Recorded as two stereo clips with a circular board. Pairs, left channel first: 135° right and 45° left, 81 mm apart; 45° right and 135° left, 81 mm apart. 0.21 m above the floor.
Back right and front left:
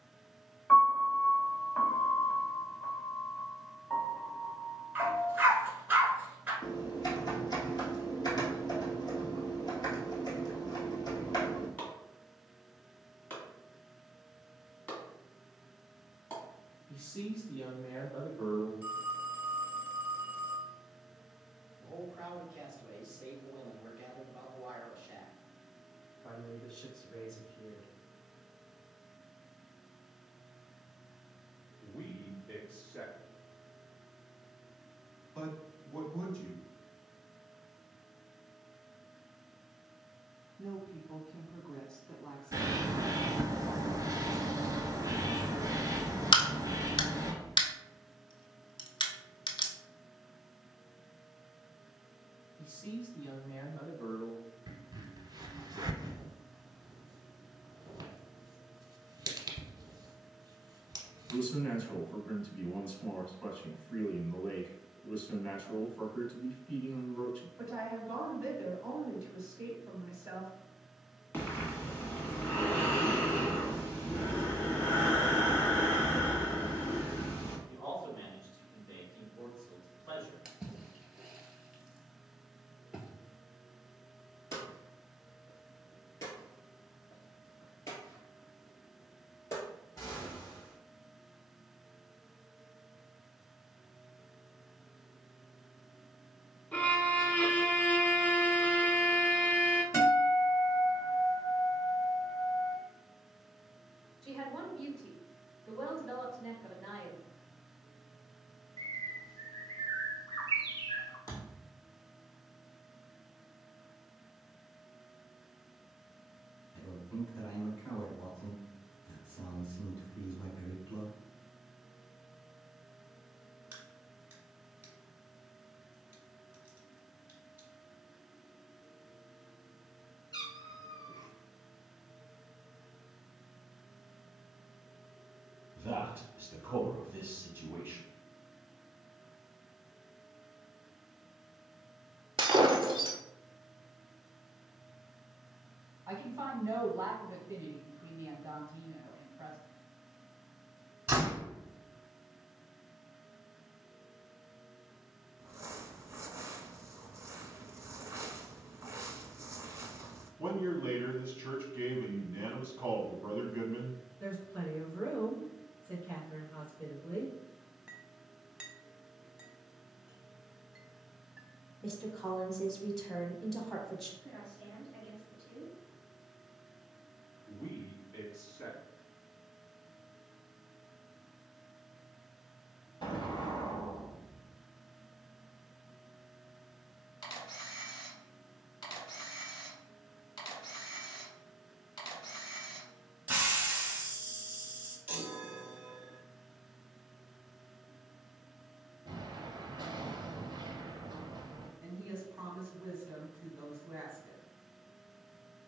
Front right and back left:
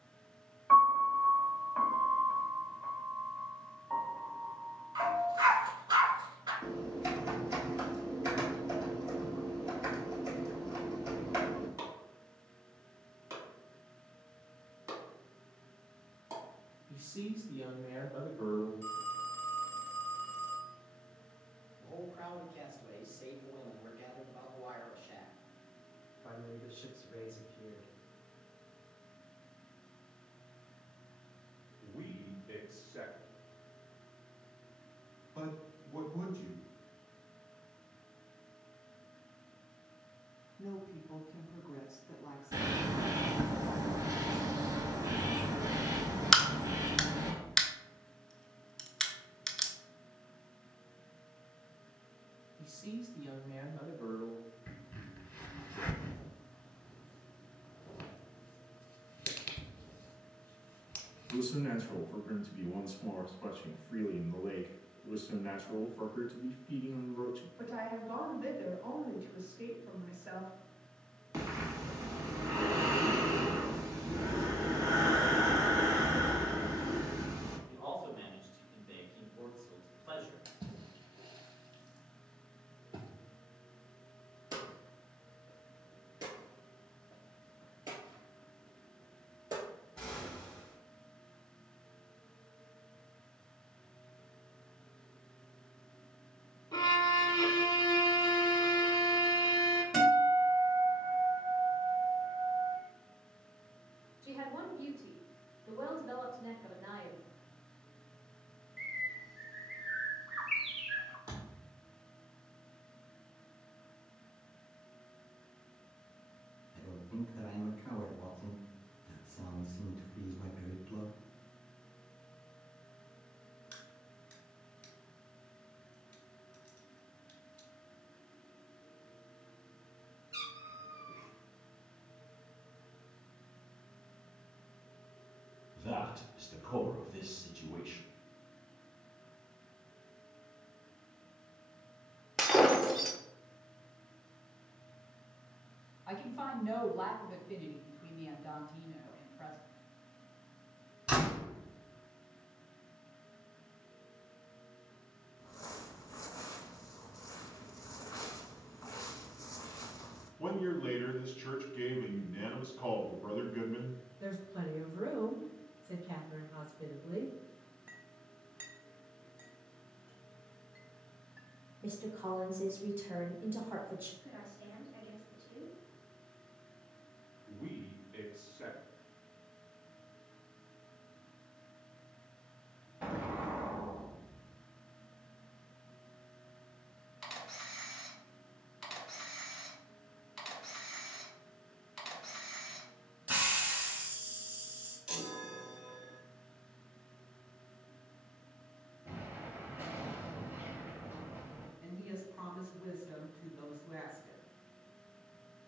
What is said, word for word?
He seized the young man by the girdle. The whole crowd of castaways, save the women, were gathered about the wireless shack. Finally, the ship's rays appeared. We accept. But what would you? No people can progress that lacks. He seized the young man by the girdle. It was so natural for him to be once more splashing freely in the lake. It was so natural for her to be feeding on the roaches. But I have gone thither only to escape from myself. He also managed to convey King Ortsil's pleasure. She had one beauty, the well-developed neck of a naiad. I don't think that I am a coward, Watson. That sound seemed to freeze my very blood. That is the core of this situation. I can find no lack of affinity between the Andantino and Preston. One year later, this church gave a unanimous call to Brother Goodman. There's plenty of room, said Catherine hospitably. Mister Collins's return into Hertfordshire. Could I stand against the two? We accept. And he has promised wisdom to those who ask it.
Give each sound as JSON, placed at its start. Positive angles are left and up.
{"t": 0.7, "sound": "a piano", "azimuth_deg": -100, "distance_m": 0.8}
{"t": 5.0, "sound": "a dog barking", "azimuth_deg": 115, "distance_m": 0.9}
{"t": 6.6, "sound": "typing on a keyboard", "azimuth_deg": -170, "distance_m": 1.3}
{"t": 11.8, "sound": "chopping", "azimuth_deg": 170, "distance_m": 1.4}
{"t": 16.9, "sound": "a man speaking", "azimuth_deg": 160, "distance_m": 1.0}
{"t": 18.8, "sound": "a phone ringing", "azimuth_deg": 0, "distance_m": 1.0}
{"t": 21.8, "sound": "a man speaking", "azimuth_deg": 115, "distance_m": 1.5}
{"t": 26.2, "sound": "a man speaking", "azimuth_deg": -70, "distance_m": 1.4}
{"t": 31.8, "sound": "a man speaking", "azimuth_deg": 180, "distance_m": 1.9}
{"t": 35.4, "sound": "a man speaking", "azimuth_deg": 160, "distance_m": 1.5}
{"t": 40.6, "sound": "a woman speaking", "azimuth_deg": -60, "distance_m": 1.2}
{"t": 42.5, "sound": "a bird", "azimuth_deg": 95, "distance_m": 0.8}
{"t": 46.3, "sound": "a crack", "azimuth_deg": -130, "distance_m": 0.6}
{"t": 52.6, "sound": "a man speaking", "azimuth_deg": -150, "distance_m": 1.0}
{"t": 54.7, "sound": "a crack", "azimuth_deg": 25, "distance_m": 0.9}
{"t": 61.3, "sound": "a man speaking", "azimuth_deg": -100, "distance_m": 1.0}
{"t": 67.6, "sound": "a woman speaking", "azimuth_deg": 95, "distance_m": 1.1}
{"t": 71.3, "sound": "breathing", "azimuth_deg": 170, "distance_m": 1.3}
{"t": 77.7, "sound": "a man speaking", "azimuth_deg": -155, "distance_m": 1.9}
{"t": 80.5, "sound": "a splash", "azimuth_deg": 125, "distance_m": 0.7}
{"t": 84.5, "sound": "hammering", "azimuth_deg": 175, "distance_m": 1.6}
{"t": 90.0, "sound": "an explosion", "azimuth_deg": -120, "distance_m": 1.4}
{"t": 96.7, "sound": "a violin", "azimuth_deg": -70, "distance_m": 0.5}
{"t": 99.9, "sound": "a guitar", "azimuth_deg": -135, "distance_m": 1.3}
{"t": 104.2, "sound": "a woman speaking", "azimuth_deg": 140, "distance_m": 1.4}
{"t": 108.8, "sound": "a bird", "azimuth_deg": -135, "distance_m": 0.7}
{"t": 111.3, "sound": "a thud", "azimuth_deg": 175, "distance_m": 2.0}
{"t": 116.7, "sound": "a man speaking", "azimuth_deg": -115, "distance_m": 1.6}
{"t": 123.7, "sound": "a crack", "azimuth_deg": 10, "distance_m": 1.3}
{"t": 130.3, "sound": "a cat meowing", "azimuth_deg": -175, "distance_m": 0.6}
{"t": 135.8, "sound": "a man speaking", "azimuth_deg": 60, "distance_m": 1.1}
{"t": 142.4, "sound": "breaking glass", "azimuth_deg": 45, "distance_m": 0.6}
{"t": 146.1, "sound": "a woman speaking", "azimuth_deg": 40, "distance_m": 1.2}
{"t": 151.1, "sound": "a door slam", "azimuth_deg": 70, "distance_m": 1.0}
{"t": 155.4, "sound": "crumpling", "azimuth_deg": 0, "distance_m": 0.5}
{"t": 160.4, "sound": "a man speaking", "azimuth_deg": 10, "distance_m": 1.1}
{"t": 164.2, "sound": "a woman speaking", "azimuth_deg": 160, "distance_m": 1.8}
{"t": 167.9, "sound": "a clink", "azimuth_deg": 105, "distance_m": 0.6}
{"t": 171.8, "sound": "a woman speaking", "azimuth_deg": 140, "distance_m": 1.0}
{"t": 174.2, "sound": "a woman speaking", "azimuth_deg": 125, "distance_m": 2.0}
{"t": 177.5, "sound": "a man speaking", "azimuth_deg": -155, "distance_m": 1.9}
{"t": 183.0, "sound": "an explosion", "azimuth_deg": -155, "distance_m": 0.9}
{"t": 187.2, "sound": "a camera shutter", "azimuth_deg": -135, "distance_m": 1.1}
{"t": 193.3, "sound": "a hiss", "azimuth_deg": 85, "distance_m": 0.7}
{"t": 195.1, "sound": "a chime", "azimuth_deg": 65, "distance_m": 0.5}
{"t": 199.1, "sound": "an explosion", "azimuth_deg": 70, "distance_m": 0.7}
{"t": 201.8, "sound": "a woman speaking", "azimuth_deg": 75, "distance_m": 1.5}